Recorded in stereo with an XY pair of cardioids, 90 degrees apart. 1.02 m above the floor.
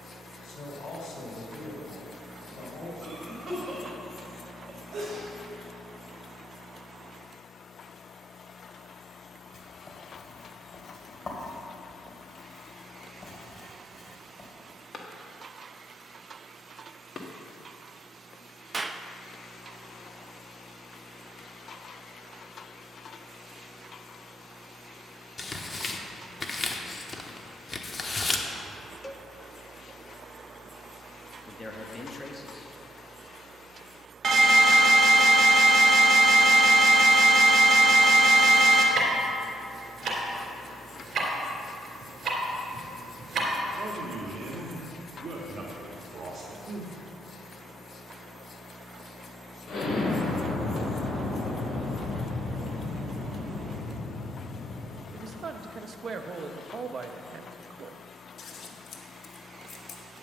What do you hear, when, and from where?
0.4 s a man speaking: 65° left, 3.5 m
3.0 s a cough: 45° right, 3.5 m
4.9 s a sneeze: 50° right, 2.5 m
9.5 s writing: 35° left, 2.5 m
14.9 s a clap: 40° left, 1.4 m
18.7 s a clap: 30° right, 0.6 m
25.4 s tearing paper: 25° left, 1.1 m
29.0 s a cowbell: 15° left, 0.7 m
31.5 s a man speaking: 20° left, 1.3 m
34.2 s an alarm: 55° right, 1.7 m
39.0 s ticking: 65° right, 2.5 m
43.7 s a man speaking: 50° right, 1.6 m
49.7 s an explosion: 55° left, 4 m
55.1 s a woman speaking: 55° right, 0.8 m
58.4 s scissors: 60° left, 1.2 m